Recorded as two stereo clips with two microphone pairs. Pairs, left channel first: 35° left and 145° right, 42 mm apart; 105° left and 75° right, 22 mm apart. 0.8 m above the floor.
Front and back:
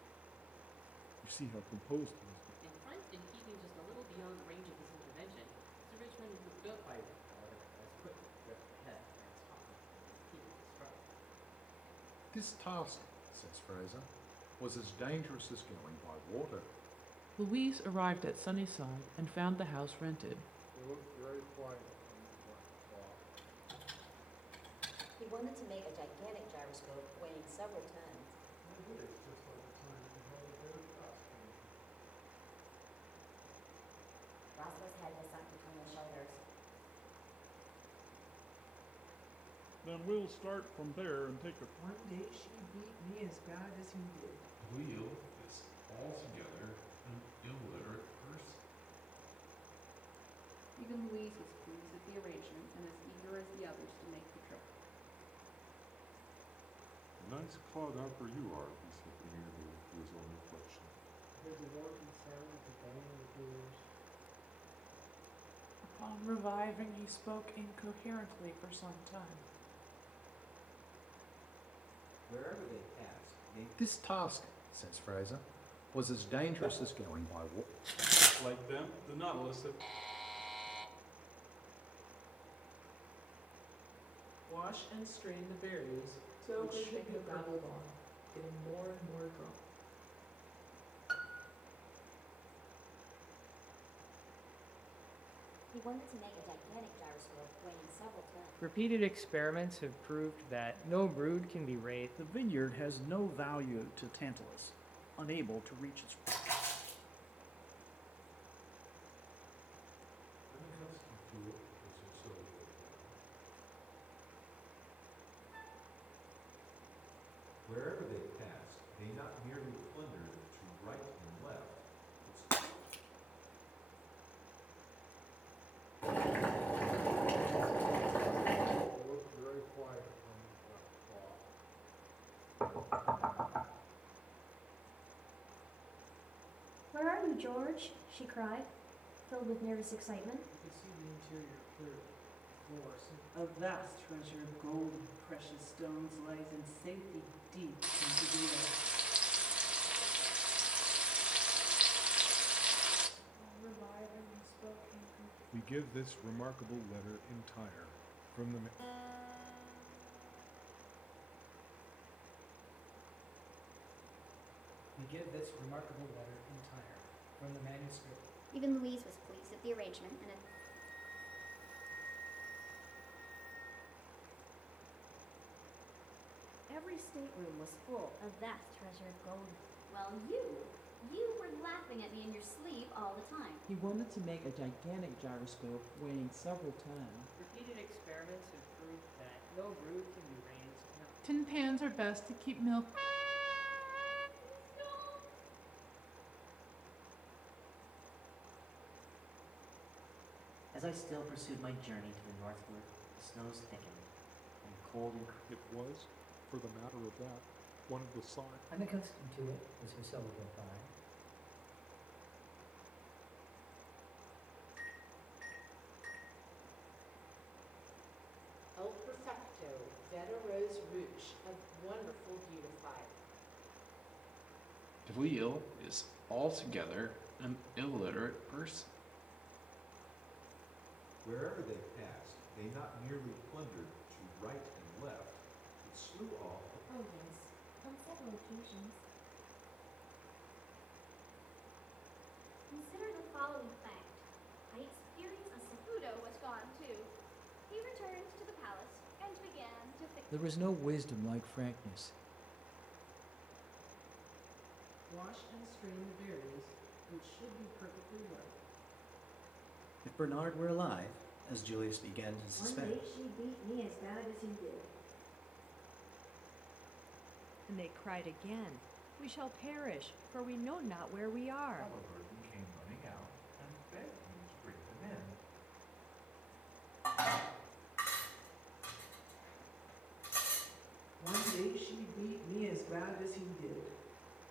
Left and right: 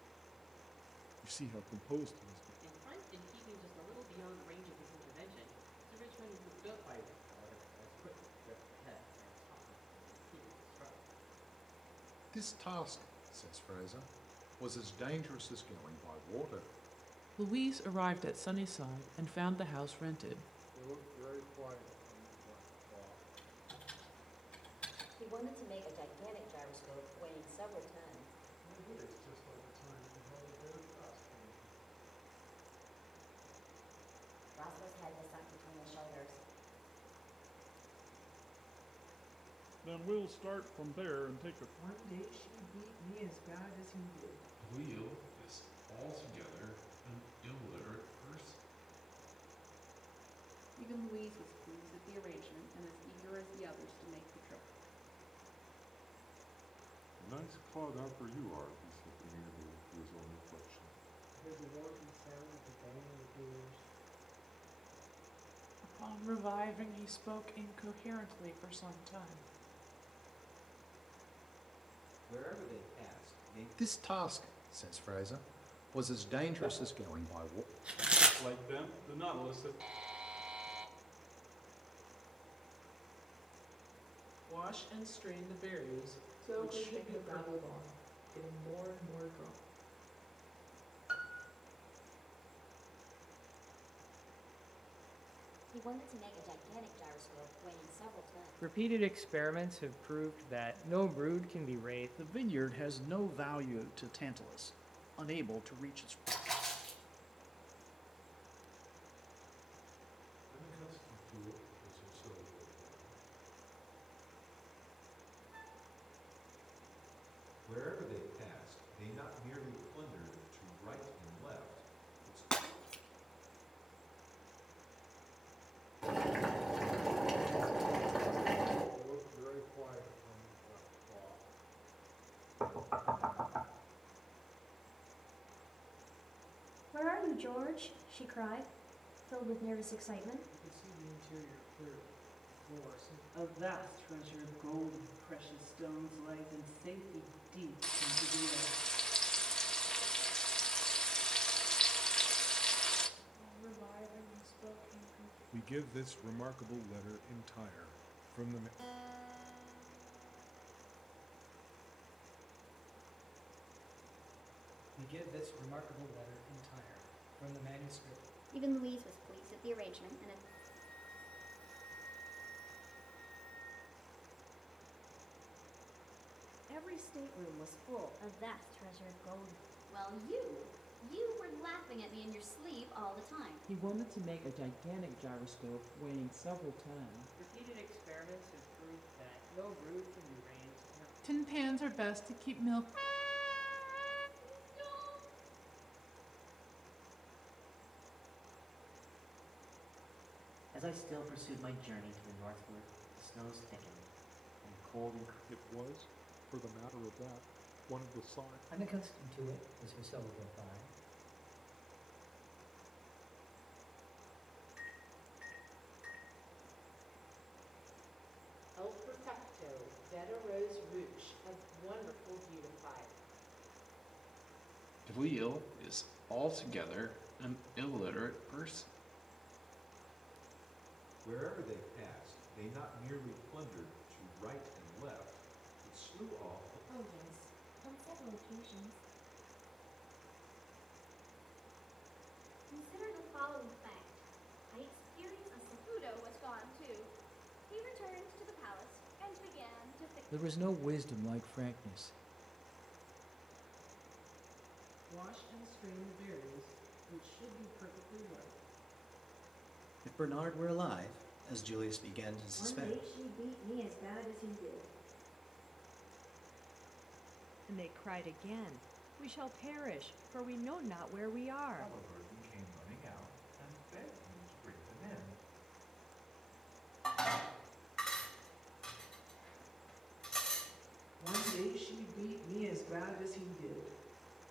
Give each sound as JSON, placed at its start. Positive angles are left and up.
{"t": 1.2, "sound": "a man speaking", "azimuth_deg": 15, "distance_m": 0.5}
{"t": 2.6, "sound": "a man speaking", "azimuth_deg": -70, "distance_m": 5.0}
{"t": 6.8, "sound": "a man speaking", "azimuth_deg": -50, "distance_m": 5.5}
{"t": 12.3, "sound": "a man speaking", "azimuth_deg": 25, "distance_m": 1.2}
{"t": 17.4, "sound": "a woman speaking", "azimuth_deg": -155, "distance_m": 0.6}
{"t": 20.8, "sound": "a man speaking", "azimuth_deg": -40, "distance_m": 1.7}
{"t": 23.4, "sound": "typing on a keyboard", "azimuth_deg": 85, "distance_m": 3.5}
{"t": 25.2, "sound": "a woman speaking", "azimuth_deg": 105, "distance_m": 3.5}
{"t": 28.6, "sound": "a man speaking", "azimuth_deg": 30, "distance_m": 5.5}
{"t": 34.6, "sound": "a woman speaking", "azimuth_deg": 45, "distance_m": 4.5}
{"t": 39.8, "sound": "a man speaking", "azimuth_deg": -15, "distance_m": 0.5}
{"t": 41.8, "sound": "a woman speaking", "azimuth_deg": 135, "distance_m": 2.0}
{"t": 44.6, "sound": "a man speaking", "azimuth_deg": 0, "distance_m": 9.0}
{"t": 50.8, "sound": "a woman speaking", "azimuth_deg": 50, "distance_m": 1.4}
{"t": 57.2, "sound": "a man speaking", "azimuth_deg": 130, "distance_m": 1.3}
{"t": 61.4, "sound": "a woman speaking", "azimuth_deg": -100, "distance_m": 4.0}
{"t": 65.8, "sound": "a woman speaking", "azimuth_deg": 55, "distance_m": 1.2}
{"t": 72.3, "sound": "a man speaking", "azimuth_deg": 15, "distance_m": 4.0}
{"t": 73.8, "sound": "a man speaking", "azimuth_deg": -10, "distance_m": 1.1}
{"t": 76.6, "sound": "crumpling", "azimuth_deg": -70, "distance_m": 2.0}
{"t": 78.4, "sound": "a man speaking", "azimuth_deg": -50, "distance_m": 3.0}
{"t": 79.8, "sound": "a buzzer", "azimuth_deg": -60, "distance_m": 1.0}
{"t": 84.5, "sound": "a woman speaking", "azimuth_deg": 35, "distance_m": 3.0}
{"t": 86.4, "sound": "a woman speaking", "azimuth_deg": -40, "distance_m": 4.0}
{"t": 91.1, "sound": "a piano", "azimuth_deg": -65, "distance_m": 1.4}
{"t": 95.7, "sound": "a woman speaking", "azimuth_deg": 40, "distance_m": 3.0}
{"t": 98.6, "sound": "a man speaking", "azimuth_deg": -40, "distance_m": 0.5}
{"t": 102.2, "sound": "a man speaking", "azimuth_deg": 35, "distance_m": 0.6}
{"t": 106.3, "sound": "a splash", "azimuth_deg": 20, "distance_m": 3.5}
{"t": 110.5, "sound": "a man speaking", "azimuth_deg": 5, "distance_m": 8.5}
{"t": 115.5, "sound": "a flute", "azimuth_deg": -65, "distance_m": 5.0}
{"t": 117.7, "sound": "a man speaking", "azimuth_deg": 5, "distance_m": 6.5}
{"t": 122.5, "sound": "breaking glass", "azimuth_deg": 50, "distance_m": 2.5}
{"t": 126.0, "sound": "boiling", "azimuth_deg": -10, "distance_m": 3.5}
{"t": 128.9, "sound": "a man speaking", "azimuth_deg": 25, "distance_m": 3.0}
{"t": 132.6, "sound": "knocking", "azimuth_deg": -50, "distance_m": 1.6}
{"t": 136.9, "sound": "a woman speaking", "azimuth_deg": 150, "distance_m": 1.9}
{"t": 140.5, "sound": "a man speaking", "azimuth_deg": -40, "distance_m": 7.5}
{"t": 143.3, "sound": "a woman speaking", "azimuth_deg": -70, "distance_m": 5.5}
{"t": 147.8, "sound": "frying", "azimuth_deg": 150, "distance_m": 1.1}
{"t": 153.2, "sound": "a woman speaking", "azimuth_deg": 25, "distance_m": 7.5}
{"t": 155.5, "sound": "a man speaking", "azimuth_deg": -10, "distance_m": 0.6}
{"t": 158.8, "sound": "a guitar", "azimuth_deg": -10, "distance_m": 1.8}
{"t": 165.0, "sound": "a man speaking", "azimuth_deg": -15, "distance_m": 4.5}
{"t": 168.5, "sound": "a woman speaking", "azimuth_deg": -60, "distance_m": 1.5}
{"t": 170.5, "sound": "a flute", "azimuth_deg": 95, "distance_m": 1.2}
{"t": 176.7, "sound": "a woman speaking", "azimuth_deg": -100, "distance_m": 1.6}
{"t": 178.2, "sound": "a woman speaking", "azimuth_deg": 90, "distance_m": 1.1}
{"t": 179.9, "sound": "a woman speaking", "azimuth_deg": 0, "distance_m": 3.0}
{"t": 183.7, "sound": "a woman speaking", "azimuth_deg": -45, "distance_m": 1.0}
{"t": 187.4, "sound": "a man speaking", "azimuth_deg": -55, "distance_m": 1.7}
{"t": 191.2, "sound": "a woman speaking", "azimuth_deg": 165, "distance_m": 1.0}
{"t": 192.9, "sound": "a trumpet", "azimuth_deg": 140, "distance_m": 0.6}
{"t": 194.4, "sound": "crying", "azimuth_deg": 0, "distance_m": 7.0}
{"t": 200.7, "sound": "a man speaking", "azimuth_deg": -70, "distance_m": 4.0}
{"t": 205.5, "sound": "a man speaking", "azimuth_deg": 115, "distance_m": 0.7}
{"t": 208.7, "sound": "a man speaking", "azimuth_deg": -120, "distance_m": 2.0}
{"t": 214.8, "sound": "a microwave", "azimuth_deg": -80, "distance_m": 3.0}
{"t": 218.8, "sound": "a woman speaking", "azimuth_deg": -60, "distance_m": 6.5}
{"t": 225.1, "sound": "a man speaking", "azimuth_deg": 140, "distance_m": 1.1}
{"t": 231.2, "sound": "a man speaking", "azimuth_deg": -25, "distance_m": 8.5}
{"t": 236.9, "sound": "a woman speaking", "azimuth_deg": 20, "distance_m": 3.5}
{"t": 242.7, "sound": "a woman speaking", "azimuth_deg": -90, "distance_m": 4.0}
{"t": 245.9, "sound": "a woman speaking", "azimuth_deg": 90, "distance_m": 2.5}
{"t": 250.3, "sound": "a man speaking", "azimuth_deg": -60, "distance_m": 0.6}
{"t": 255.1, "sound": "a woman speaking", "azimuth_deg": -50, "distance_m": 6.5}
{"t": 260.1, "sound": "a man speaking", "azimuth_deg": 50, "distance_m": 1.2}
{"t": 262.6, "sound": "a woman speaking", "azimuth_deg": -20, "distance_m": 3.0}
{"t": 267.7, "sound": "a woman speaking", "azimuth_deg": -90, "distance_m": 0.6}
{"t": 271.8, "sound": "a man speaking", "azimuth_deg": -80, "distance_m": 5.0}
{"t": 277.0, "sound": "dishes clattering", "azimuth_deg": 40, "distance_m": 3.0}
{"t": 281.2, "sound": "a woman speaking", "azimuth_deg": -15, "distance_m": 8.0}